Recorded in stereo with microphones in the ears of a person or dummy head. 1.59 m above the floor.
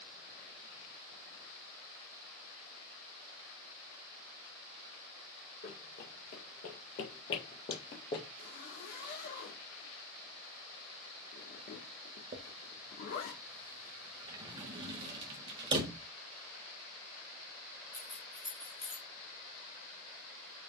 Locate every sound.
5.6 s running footsteps: 35° left (ahead or behind), 2 m; by 8.3 s 30° left (ahead or behind), 2.5 m
8.4 s a zipper: 45° left (ahead or behind), 1.7 m
12.3 s a drawer: 25° right (ahead or behind), 1.1 m
17.9 s keys jangling: 10° left (ahead or behind), 3 m